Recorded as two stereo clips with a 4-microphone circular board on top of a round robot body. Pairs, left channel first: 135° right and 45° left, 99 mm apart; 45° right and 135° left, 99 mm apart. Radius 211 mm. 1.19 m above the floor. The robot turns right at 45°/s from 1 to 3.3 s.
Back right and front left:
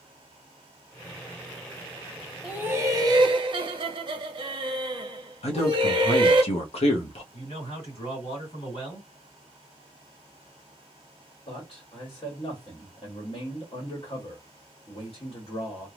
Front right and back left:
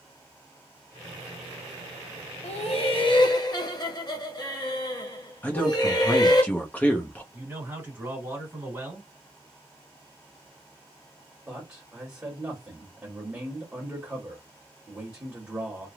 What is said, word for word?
I don't complain that you are clear. You know how to draw water from a well? But I said nothing and remained under cover, waiting to draw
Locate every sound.
2.4 s laughter: 35° right, 0.7 m; by 6.4 s 5° left, 0.7 m
5.4 s a man speaking: 120° right, 0.7 m
7.3 s a man speaking: 155° right, 1.7 m
11.5 s a man speaking: 150° right, 1.5 m